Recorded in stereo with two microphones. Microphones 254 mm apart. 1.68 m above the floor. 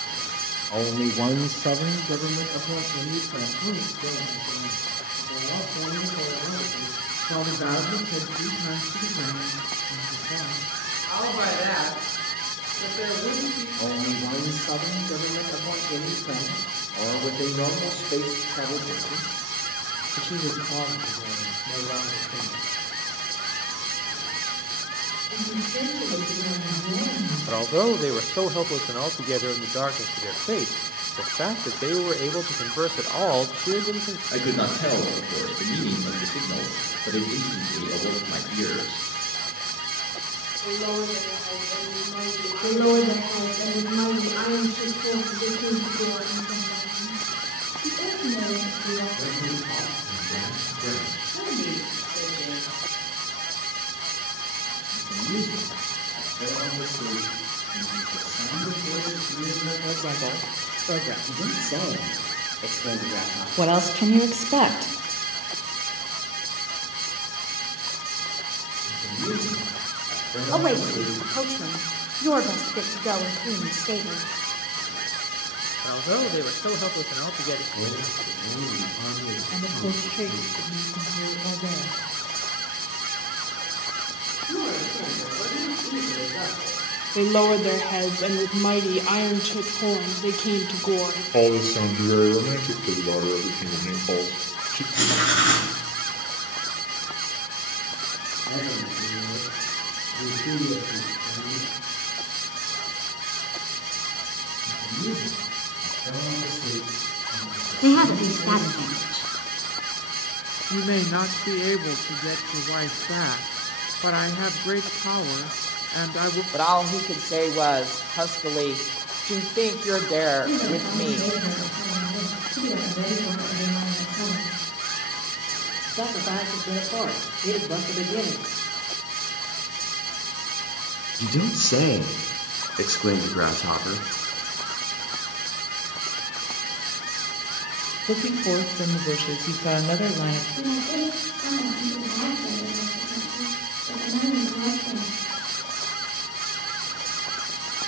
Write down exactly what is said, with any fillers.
Only one sovereign government apart from Israel. Father bowed his head three times to the ground and replied, how by that? That there wouldn't be only one sovereign government upon any planet or within normal space travel distance. But she was calm today, no longer thinking. But although they were so helpless and altogether in the darkness to their fate, the fact that they were able to converse at all cheered them. I could not tell, of course, the meaning of the signal, but it instantly awoke my ears. The Lord of the heavens and his mighty iron, the Lord of the heavens and his mighty iron shook forth the cage door and said nothing. The earth knows the rest. Then he hopped from branch to branch. Tell me, said Jane. The music that fell on the stage and the sound of voices near her heads echo. Program, you didn't say, explained the grasshopper. What else can you expect? The music. Oh wait, Coachman, you're best fit to go and clean the stable. But although they were so helpless and altogether, and of course traces could be from here or there. You understand this, but it is easily done. They lowered their heads, and with mighty iron-tipped horns they came to gore. All this sounds very romantic to the daughter of the King of Naples. She... They have at least that advantage. You may not be able to get your wife back, but I have great power. And I will. But all he could say was, huskily, to think you're there with me. Sacrifice has been a part, his but the beginning. You don't say, exclaimed the grasshopper. Looking forth from the bushes, he saw another line of. And I think I want you to have better luck with nothing, but none in the love thing.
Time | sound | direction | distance
0.7 | a man speaking | 20° left (ahead or behind) | 1.0 m
3.6 | a man speaking | 70° left (ahead or behind) | 1.8 m
7.3 | a woman speaking | 55° left (ahead or behind) | 1.5 m
11.1 | a woman speaking | 65° left (ahead or behind) | 3.5 m
13.8 | a man speaking | 45° left (ahead or behind) | 2.5 m
20.2 | a man speaking | 25° left (ahead or behind) | 1.7 m
25.3 | a woman speaking | 40° right (ahead or behind) | 4.5 m
27.5 | a man speaking | 5° right (ahead or behind) | 0.5 m
34.3 | a man speaking | 45° left (ahead or behind) | 2 m
40.6 | a woman speaking | 80° left | 7.5 m
42.6 | a woman speaking | 60° left (ahead or behind) | 1.7 m
47.8 | a woman speaking | 30° left (ahead or behind) | 4 m
49.2 | a man speaking | 40° left (ahead or behind) | 6 m
51.3 | a woman speaking | 60° left (ahead or behind) | 4 m
54.9 | a man speaking | 40° left (ahead or behind) | 9.5 m
59.8 | a man speaking | 35° right (ahead or behind) | 1.3 m
61.3 | a man speaking | 35° right (ahead or behind) | 2.5 m
63.6 | a woman speaking | 25° right (ahead or behind) | 1.1 m
68.9 | a man speaking | 10° left (ahead or behind) | 4.5 m
70.5 | a woman speaking | 10° right (ahead or behind) | 1.5 m
75.8 | a man speaking | 60° left (ahead or behind) | 0.8 m
77.7 | a man speaking | 85° left | 1.3 m
79.5 | a woman speaking | 35° left (ahead or behind) | 1.7 m
84.5 | a woman speaking | 25° left (ahead or behind) | 6 m
87.2 | a woman speaking | 25° left (ahead or behind) | 1.0 m
91.3 | a man speaking | 35° left (ahead or behind) | 1.2 m
94.9 | writing | 45° left (ahead or behind) | 3 m
98.5 | a man speaking | 75° left (ahead or behind) | 1.7 m
104.7 | a man speaking | 85° left | 7.5 m
107.8 | a woman speaking | 65° left (ahead or behind) | 1.0 m
110.7 | a woman speaking | 60° left (ahead or behind) | 0.5 m
116.5 | a woman speaking | centre (ahead or behind) | 0.9 m
120.5 | a woman speaking | 70° left (ahead or behind) | 3 m
125.9 | a man speaking | 10° right (ahead or behind) | 1.8 m
131.2 | a man speaking | 70° left (ahead or behind) | 1.1 m
138.1 | a woman speaking | 35° left (ahead or behind) | 1.4 m
140.6 | a woman speaking | 25° left (ahead or behind) | 7.5 m